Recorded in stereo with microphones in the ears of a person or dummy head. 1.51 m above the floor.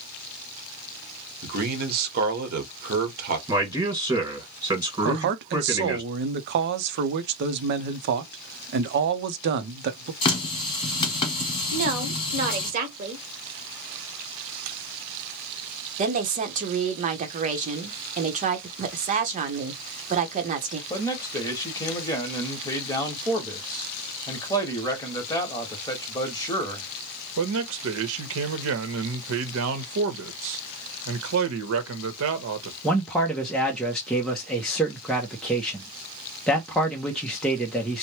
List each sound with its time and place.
1.4 s a man speaking: 55° right (ahead or behind), 1.2 m
3.5 s a man speaking: 20° right (ahead or behind), 1.6 m
5.0 s a man speaking: 55° right (ahead or behind), 0.6 m
10.2 s a running tap: 30° left (ahead or behind), 1.0 m
11.7 s a woman speaking: 45° right (ahead or behind), 1.3 m
16.0 s a woman speaking: 40° right (ahead or behind), 0.9 m
20.9 s a man speaking: 20° left (ahead or behind), 1.3 m
27.4 s a man speaking: 75° right (ahead or behind), 1.0 m
32.8 s a man speaking: 5° left (ahead or behind), 0.7 m